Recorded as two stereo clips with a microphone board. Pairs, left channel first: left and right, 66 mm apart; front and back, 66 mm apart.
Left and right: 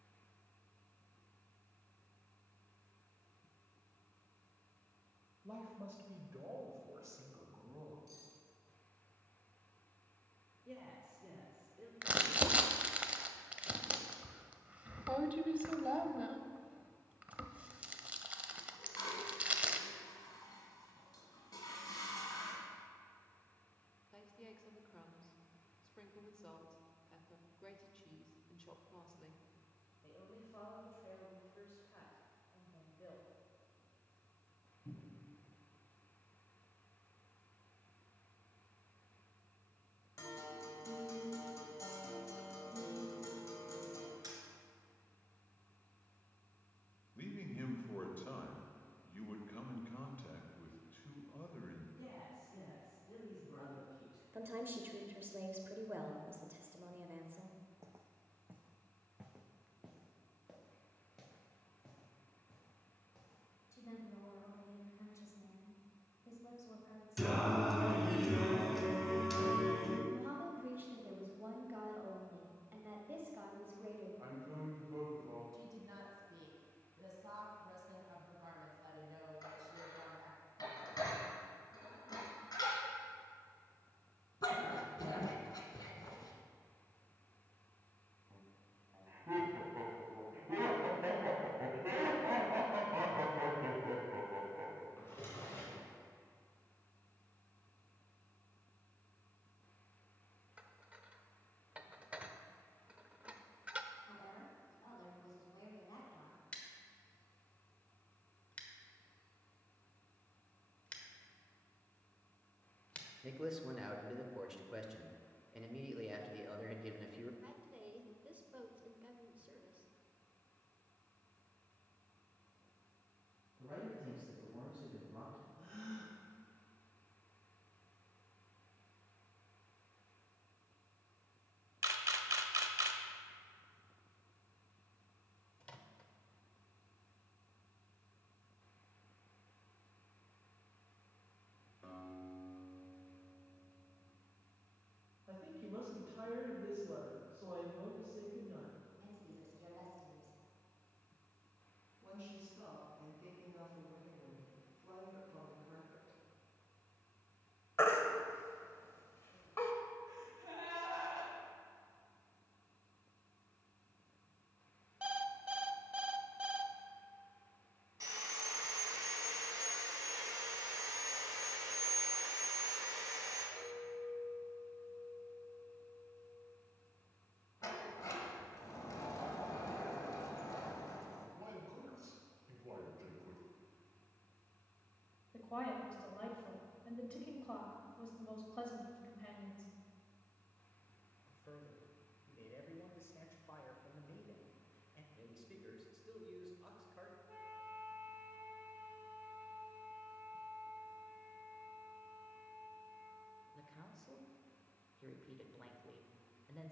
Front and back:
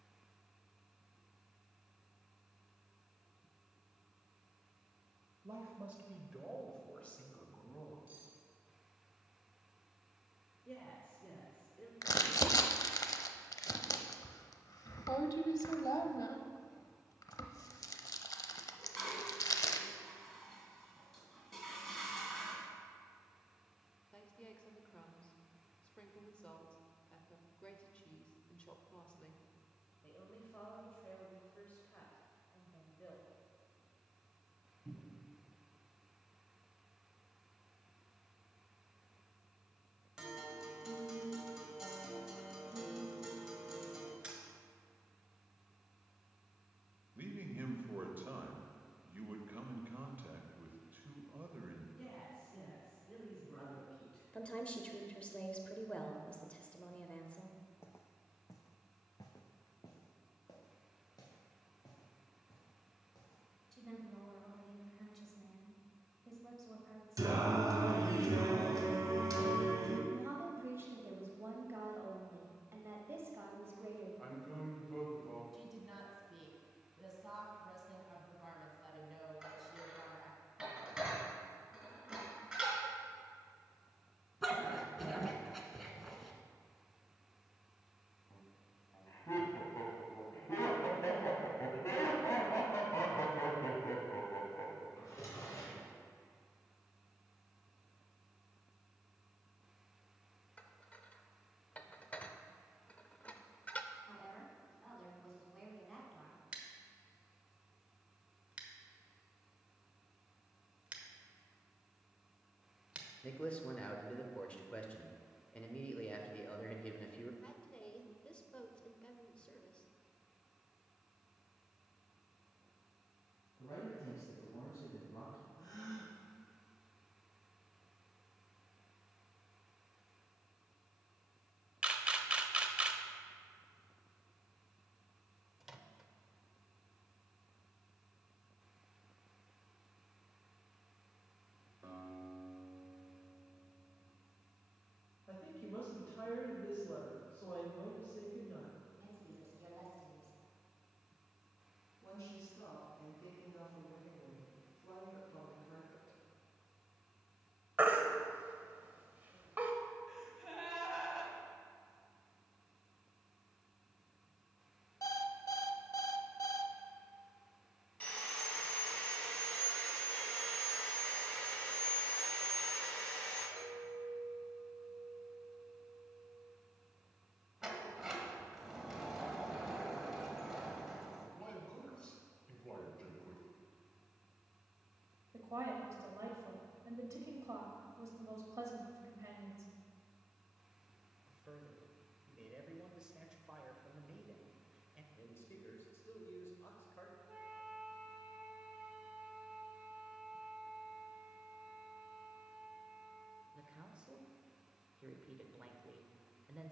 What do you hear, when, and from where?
5.4 s a man speaking: 150° right, 1.2 m; by 8.0 s 45° right, 1.9 m
8.1 s cutlery clinking: 115° right, 1.9 m
10.7 s a man speaking: 25° right, 1.2 m
12.0 s crumpling: 20° right, 0.6 m
18.8 s dishes clattering: 85° left, 2.0 m
24.1 s a woman speaking: 35° left, 0.8 m
30.0 s a woman speaking: 55° left, 1.1 m
34.9 s a cupboard door: 60° left, 1.5 m
40.2 s a guitar: 105° left, 1.5 m
44.2 s a dropped coin: 105° right, 1.6 m
47.1 s a man speaking: 140° left, 1.1 m
52.0 s a man speaking: 75° left, 4 m
54.3 s a woman speaking: 60° right, 1.0 m
57.8 s footsteps: 50° right, 0.8 m; by 63.4 s 10° left, 3.5 m
63.7 s a woman speaking: 85° left, 1.8 m
67.2 s singing: straight behind, 1.4 m
70.1 s a woman speaking: 140° right, 1.6 m
74.2 s a man speaking: 75° right, 2 m
75.5 s a woman speaking: 95° right, 2.5 m
79.4 s dishes clattering: 100° left, 3 m
84.4 s a dog barking: 90° left, 1.2 m
88.3 s laughter: 40° right, 2 m
95.0 s a drawer: 35° left, 2 m
100.6 s dishes clattering: 40° right, 0.6 m
104.1 s a woman speaking: 85° left, 3 m
106.5 s scissors: 135° left, 1.1 m
113.2 s a man speaking: 25° right, 1.0 m
117.4 s a woman speaking: 55° right, 0.9 m
123.6 s a man speaking: 25° right, 3 m
125.6 s a gasp: 20° left, 3 m
131.8 s a camera shutter: 110° right, 0.7 m
135.6 s a microwave: 110° left, 0.6 m
141.8 s a guitar: 160° left, 1.6 m
145.3 s a woman speaking: 50° right, 1.6 m
149.0 s a woman speaking: 135° right, 2 m
152.0 s a woman speaking: 30° right, 3.5 m
157.8 s a baby crying: 125° left, 0.9 m
160.1 s a gasp: 95° right, 1.7 m
165.0 s an alarm clock: 20° right, 0.6 m
168.0 s sawing: 65° right, 1.8 m
173.6 s a clink: 155° left, 1.0 m
177.6 s a sliding door: 100° left, 1.4 m
181.4 s a man speaking: 70° right, 2 m
185.3 s a woman speaking: 155° left, 1.2 m
191.3 s a man speaking: 110° left, 1.0 m
195.1 s a man speaking: 15° right, 1.4 m
197.3 s a flute: 130° right, 0.6 m
203.5 s a man speaking: 155° left, 0.9 m